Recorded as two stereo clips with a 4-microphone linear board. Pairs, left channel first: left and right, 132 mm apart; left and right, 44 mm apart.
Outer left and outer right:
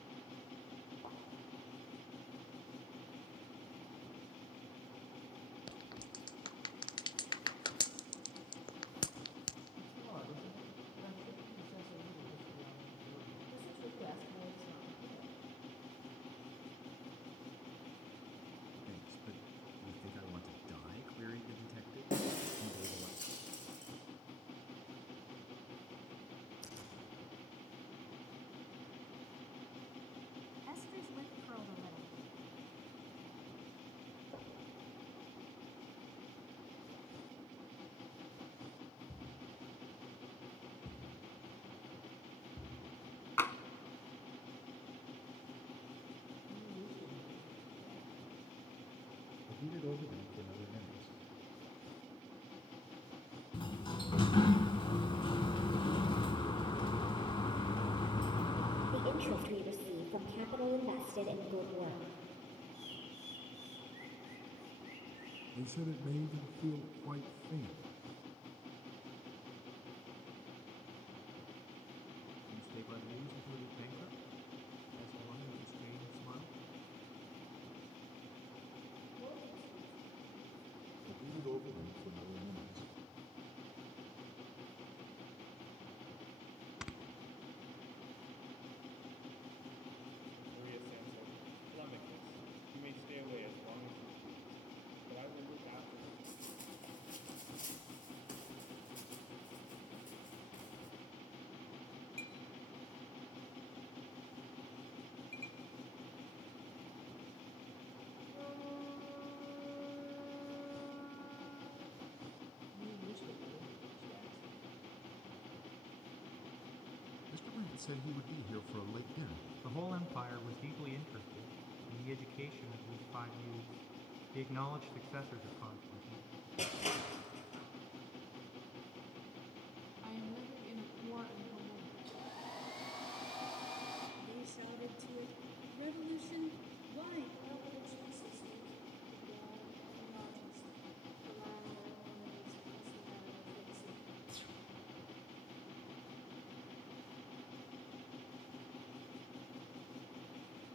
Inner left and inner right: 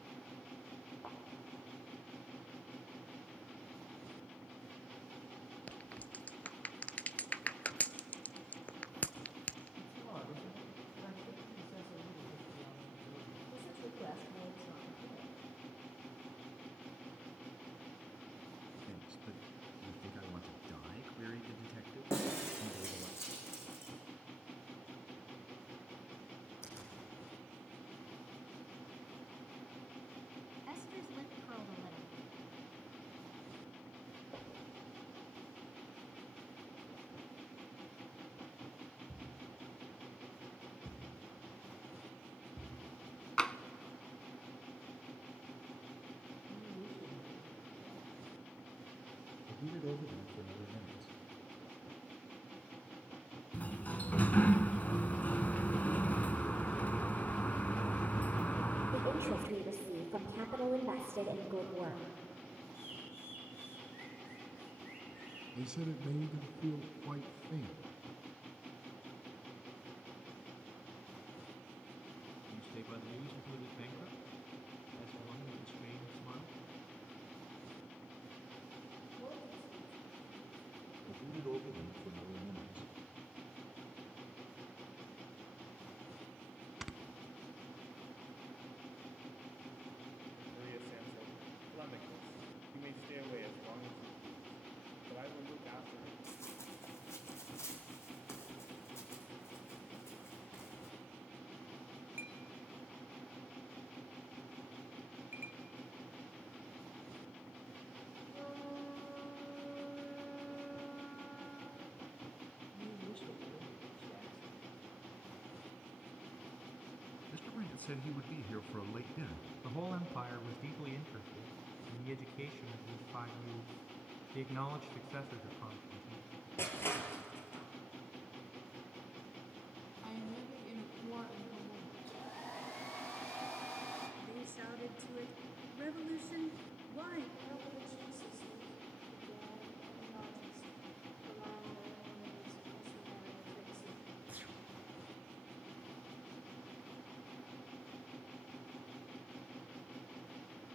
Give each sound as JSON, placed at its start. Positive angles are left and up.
{"t": 1.0, "sound": "a thud", "side_deg": 65, "distance_m": 5.5}
{"t": 5.7, "sound": "a crack", "side_deg": 35, "distance_m": 0.6}
{"t": 9.8, "sound": "a man speaking", "side_deg": 45, "distance_m": 6.0}
{"t": 13.5, "sound": "a woman speaking", "side_deg": 65, "distance_m": 5.0}
{"t": 18.9, "sound": "a man speaking", "side_deg": -20, "distance_m": 1.5}
{"t": 22.1, "sound": "breaking glass", "side_deg": 80, "distance_m": 7.0}
{"t": 26.6, "sound": "a finger snap", "side_deg": 75, "distance_m": 7.0}
{"t": 30.7, "sound": "a woman speaking", "side_deg": -20, "distance_m": 1.4}
{"t": 34.3, "sound": "knocking", "side_deg": 35, "distance_m": 4.0}
{"t": 39.1, "sound": "a thud", "side_deg": 20, "distance_m": 3.0}
{"t": 43.4, "sound": "tapping", "side_deg": 20, "distance_m": 0.8}
{"t": 46.5, "sound": "a man speaking", "side_deg": 35, "distance_m": 6.5}
{"t": 49.5, "sound": "a man speaking", "side_deg": 10, "distance_m": 2.0}
{"t": 53.5, "sound": "a sliding door", "side_deg": 40, "distance_m": 0.6}
{"t": 58.9, "sound": "a woman speaking", "side_deg": -70, "distance_m": 3.5}
{"t": 62.7, "sound": "a bird", "side_deg": 60, "distance_m": 4.5}
{"t": 65.5, "sound": "a man speaking", "side_deg": -20, "distance_m": 1.2}
{"t": 72.5, "sound": "a man speaking", "side_deg": 25, "distance_m": 1.4}
{"t": 79.2, "sound": "a woman speaking", "side_deg": 55, "distance_m": 6.5}
{"t": 81.1, "sound": "a man speaking", "side_deg": -30, "distance_m": 3.5}
{"t": 86.8, "sound": "snoring", "side_deg": -5, "distance_m": 0.7}
{"t": 90.4, "sound": "a man speaking", "side_deg": -65, "distance_m": 2.5}
{"t": 96.2, "sound": "running footsteps", "side_deg": 80, "distance_m": 3.0}
{"t": 102.2, "sound": "a clink", "side_deg": -55, "distance_m": 2.5}
{"t": 108.3, "sound": "a flute", "side_deg": 35, "distance_m": 7.5}
{"t": 112.7, "sound": "a man speaking", "side_deg": 25, "distance_m": 4.5}
{"t": 117.3, "sound": "a man speaking", "side_deg": 35, "distance_m": 1.2}
{"t": 119.6, "sound": "a man speaking", "side_deg": -5, "distance_m": 1.1}
{"t": 126.6, "sound": "crushing", "side_deg": 65, "distance_m": 2.5}
{"t": 130.0, "sound": "a woman speaking", "side_deg": -10, "distance_m": 1.8}
{"t": 132.0, "sound": "a hair dryer", "side_deg": 40, "distance_m": 5.0}
{"t": 134.2, "sound": "a woman speaking", "side_deg": -60, "distance_m": 2.0}
{"t": 137.4, "sound": "a woman speaking", "side_deg": 20, "distance_m": 8.5}
{"t": 144.3, "sound": "a gunshot", "side_deg": -40, "distance_m": 3.0}